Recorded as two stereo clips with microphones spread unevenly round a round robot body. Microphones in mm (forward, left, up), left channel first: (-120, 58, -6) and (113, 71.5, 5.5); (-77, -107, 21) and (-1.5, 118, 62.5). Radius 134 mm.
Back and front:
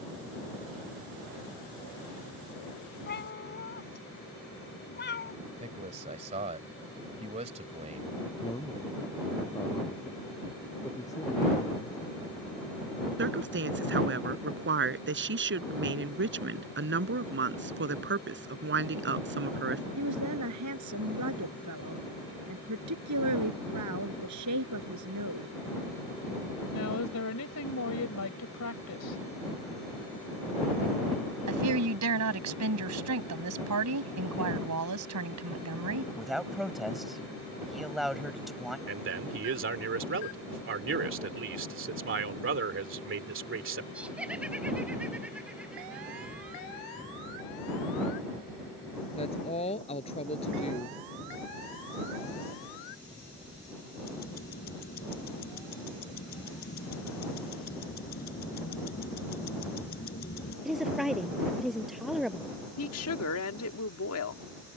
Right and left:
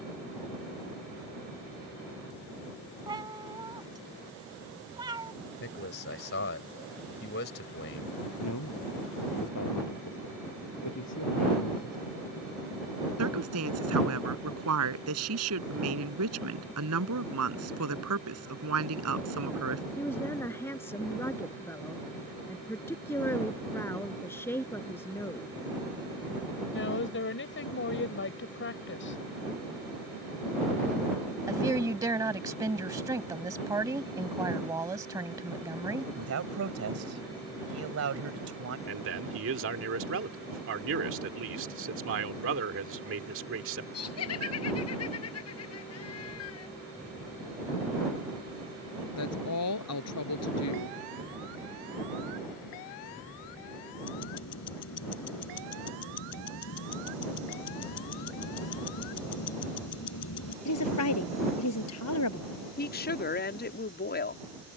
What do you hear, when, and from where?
3.1 s a cat meowing: 140° left
5.6 s a man speaking: 65° right
8.4 s a man speaking: 100° right
13.2 s a woman speaking: 40° left
20.0 s a woman speaking: 25° right
26.7 s a woman speaking: 145° right
31.5 s a woman speaking: 5° right
36.2 s a man speaking: 95° left
38.9 s a man speaking: 35° left
43.9 s laughter: 80° right
49.2 s a woman speaking: 105° right
54.0 s ticking: 120° right
60.6 s a woman speaking: 85° right
62.8 s a woman speaking: 150° right